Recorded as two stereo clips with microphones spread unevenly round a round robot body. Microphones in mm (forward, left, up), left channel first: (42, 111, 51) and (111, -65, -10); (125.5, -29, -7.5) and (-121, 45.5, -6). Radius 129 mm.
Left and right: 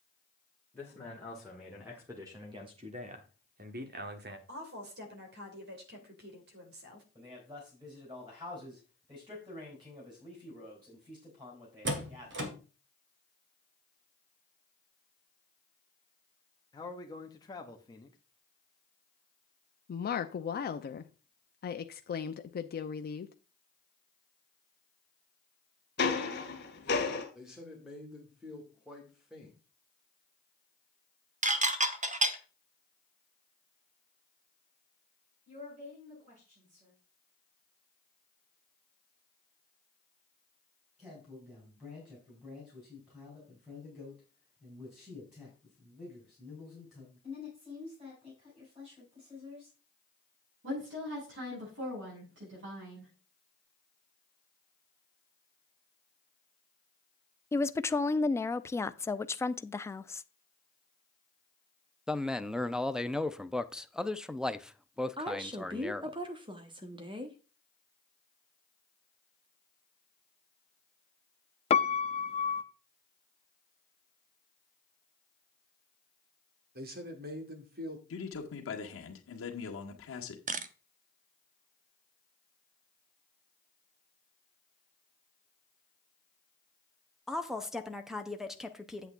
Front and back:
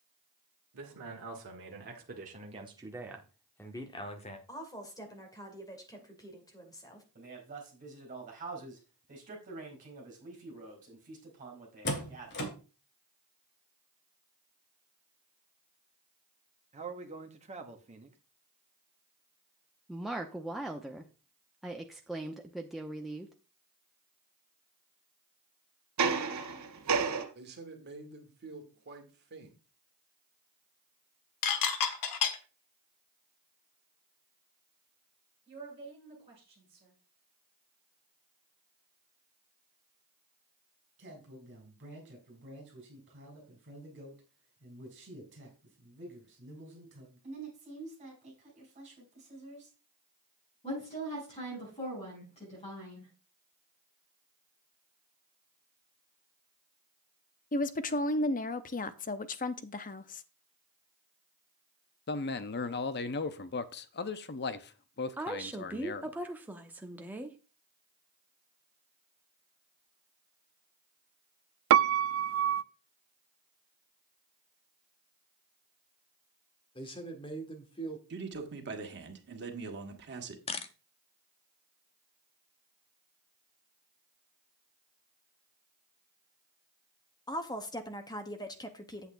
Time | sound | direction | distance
0.7 | a man speaking | 165° right | 2 m
4.5 | a woman speaking | 95° right | 2.5 m
7.2 | a man speaking | 135° right | 4.5 m
11.8 | a door slam | 65° right | 2.5 m
16.7 | a man speaking | 165° right | 1.2 m
19.9 | a woman speaking | 75° left | 0.7 m
26.0 | ticking | 150° left | 1.8 m
27.4 | a man speaking | 150° right | 2.5 m
31.4 | dishes clattering | 25° right | 1.2 m
35.5 | a woman speaking | 130° right | 6 m
41.0 | a man speaking | 145° right | 4 m
47.2 | a woman speaking | 135° right | 5.5 m
50.6 | a woman speaking | 85° right | 6.5 m
57.5 | a woman speaking | 20° left | 0.6 m
62.1 | a man speaking | 5° right | 0.7 m
65.2 | a woman speaking | 115° right | 1.1 m
71.7 | a piano | straight behind | 0.5 m
76.8 | a man speaking | 85° right | 2.0 m
78.1 | a man speaking | 120° left | 1.7 m
80.5 | a camera shutter | 80° right | 0.6 m
87.3 | a woman speaking | 60° right | 1.0 m